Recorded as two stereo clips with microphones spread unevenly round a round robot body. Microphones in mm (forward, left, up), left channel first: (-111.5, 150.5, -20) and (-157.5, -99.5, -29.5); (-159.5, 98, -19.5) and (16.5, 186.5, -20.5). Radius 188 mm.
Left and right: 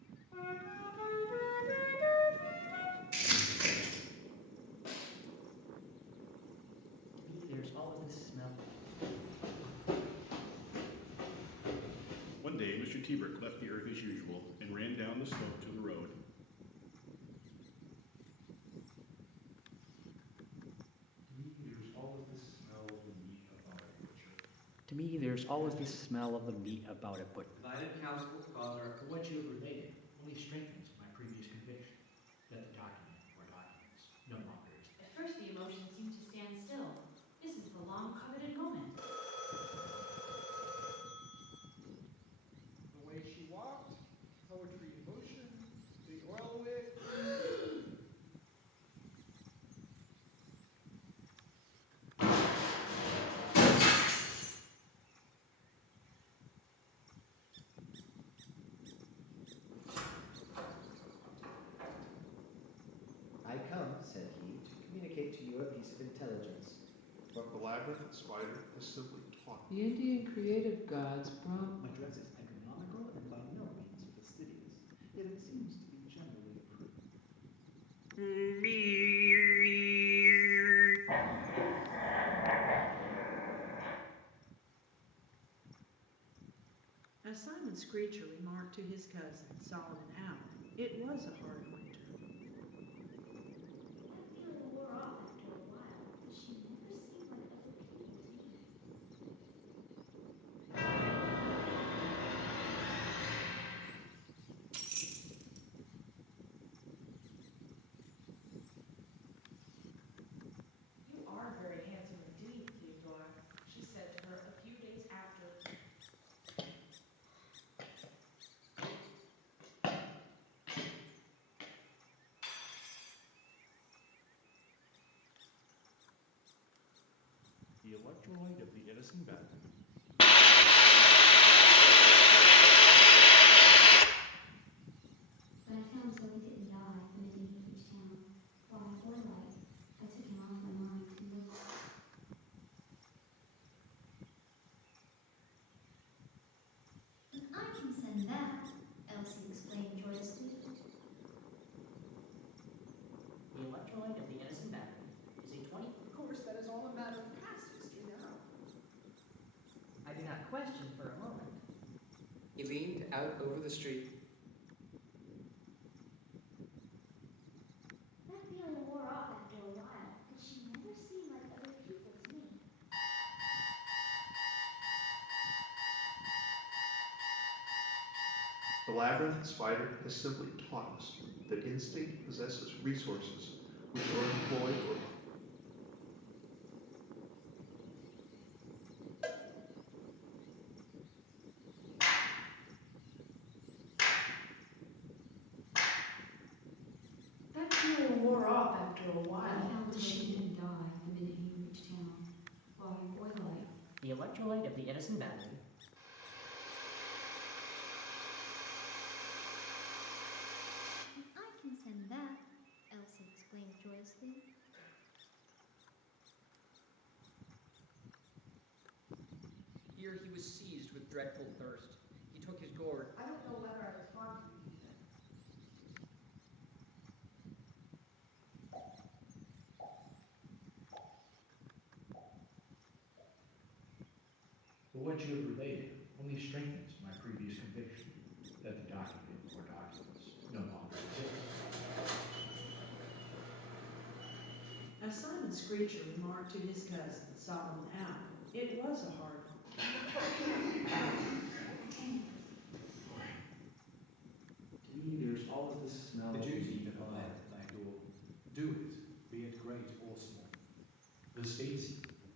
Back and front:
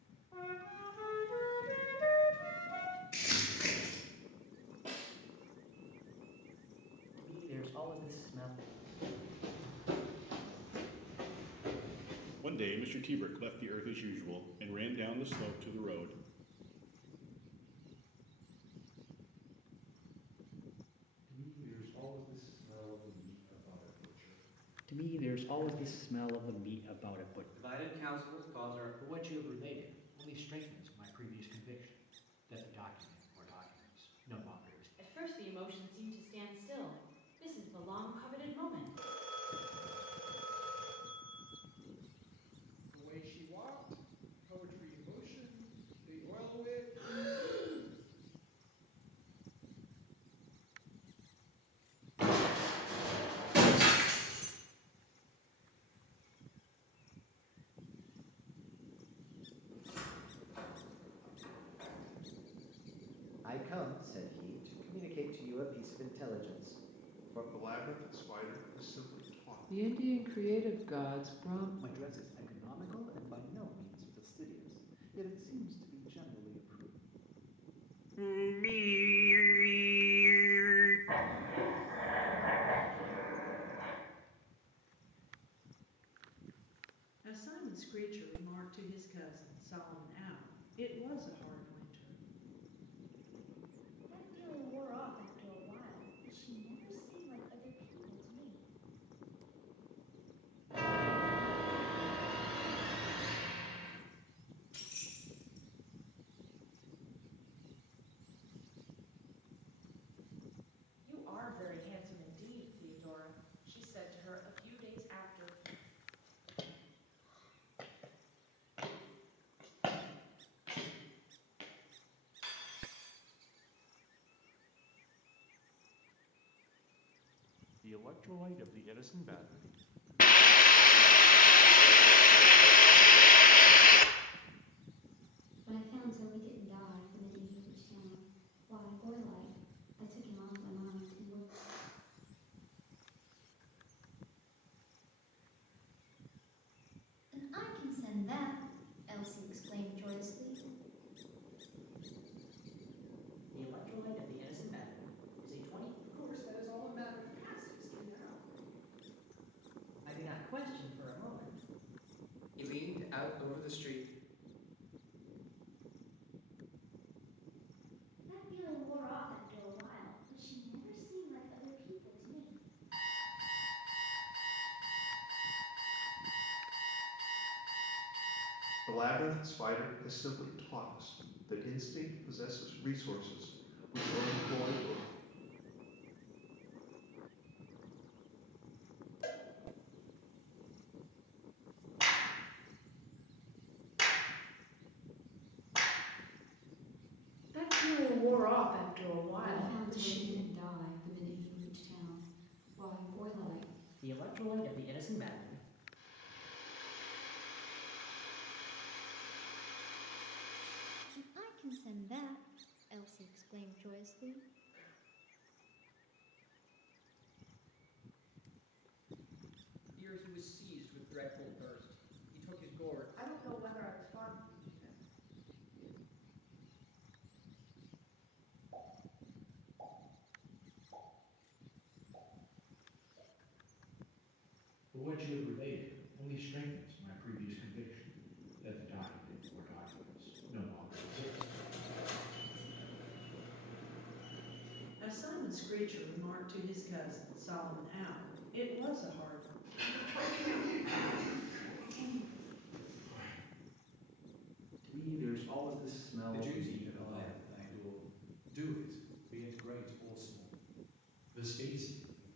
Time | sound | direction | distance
0.3 | a flute | 145° left | 1.2 m
3.1 | crumpling | 75° right | 1.2 m
4.8 | a snare drum | 80° left | 1.9 m
7.2 | a man speaking | 105° left | 1.6 m
8.6 | running footsteps | 45° right | 2.0 m
12.4 | a man speaking | 60° left | 0.7 m
15.3 | knocking | 15° left | 0.8 m
21.3 | a man speaking | 45° right | 1.9 m
24.9 | a man speaking | 170° left | 0.6 m
27.6 | a man speaking | 55° left | 2.5 m
29.0 | a man speaking | 95° left | 2.5 m
35.0 | a woman speaking | 75° left | 3 m
38.9 | a phone ringing | 10° left | 0.9 m
42.9 | a woman speaking | 20° right | 0.8 m
47.0 | breathing | 30° left | 2 m
52.2 | crushing | 60° left | 4 m
53.5 | breaking glass | 55° left | 4 m
59.7 | a cupboard door | 65° right | 0.8 m
63.4 | a man speaking | 90° left | 0.7 m
67.5 | a man speaking | 130° right | 0.7 m
69.7 | a woman speaking | 100° left | 0.7 m
71.8 | a man speaking | 110° left | 1.1 m
78.2 | singing | 125° left | 0.6 m
81.1 | writing | 15° left | 2 m
87.2 | a woman speaking | 130° right | 0.7 m
94.1 | a woman speaking | 75° left | 3.5 m
100.7 | a chime | 90° left | 1.9 m
104.7 | keys jangling | 100° right | 0.6 m
111.0 | a woman speaking | 30° left | 2.5 m
115.7 | footsteps | straight behind | 1.2 m
122.4 | cutlery clinking | 45° left | 2.5 m
127.8 | a man speaking | 105° left | 0.6 m
130.2 | a hiss | 150° left | 0.7 m
135.7 | a woman speaking | 85° left | 4 m
141.5 | crushing | 60° right | 1.6 m
147.3 | a woman speaking | 55° left | 3.5 m
153.5 | a man speaking | 60° right | 1.5 m
156.0 | a man speaking | 40° right | 1.2 m
160.1 | a man speaking | 15° right | 0.7 m
162.6 | a man speaking | 155° right | 1.1 m
168.3 | a woman speaking | straight ahead | 1.1 m
172.9 | an alarm clock | 60° left | 3.5 m
178.9 | a man speaking | 125° right | 1.0 m
183.9 | an explosion | 35° left | 4 m
189.2 | a cowbell | 175° left | 1.1 m
192.0 | a crack | 85° left | 2.5 m
197.5 | a woman speaking | 45° left | 2.5 m
199.4 | a woman speaking | 85° left | 3.5 m
204.0 | a man speaking | 85° right | 0.7 m
206.0 | a hair dryer | straight behind | 1.0 m
211.2 | a woman speaking | 65° left | 0.6 m
214.7 | whispering | 150° left | 1.2 m
220.0 | a man speaking | 130° right | 0.7 m
223.2 | a woman speaking | 45° left | 3.5 m
228.7 | a pop | 30° left | 2.5 m
234.9 | a man speaking | 50° right | 2 m
240.9 | a squeak | 140° right | 1.2 m
245.0 | a woman speaking | 10° left | 2 m
249.6 | throat clearing | straight ahead | 2.5 m
254.8 | a man speaking | 45° left | 3.5 m
256.3 | a man speaking | 25° right | 1.6 m
261.3 | a man speaking | 20° right | 2 m